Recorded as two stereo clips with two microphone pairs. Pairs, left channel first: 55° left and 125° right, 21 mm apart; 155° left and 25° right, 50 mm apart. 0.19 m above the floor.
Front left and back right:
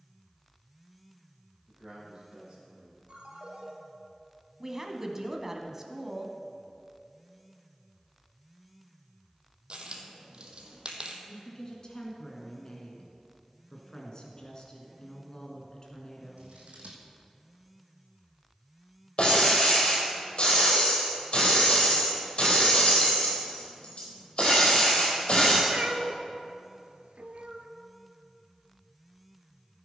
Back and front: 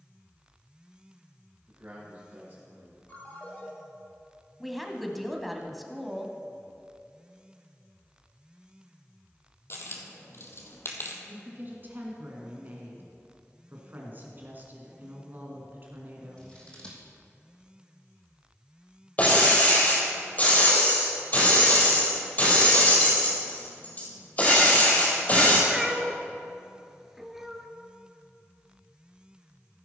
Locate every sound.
1.7 s a man speaking: 65° right, 3.5 m
3.1 s a ringtone: 145° right, 1.7 m
4.6 s a woman speaking: 115° right, 1.0 m
9.7 s a dropped coin: 165° right, 1.4 m
11.3 s a woman speaking: 10° left, 2.5 m
16.4 s scissors: 135° right, 2.5 m
19.2 s breaking glass: 100° left, 3.5 m
25.7 s a cat meowing: 110° right, 0.9 m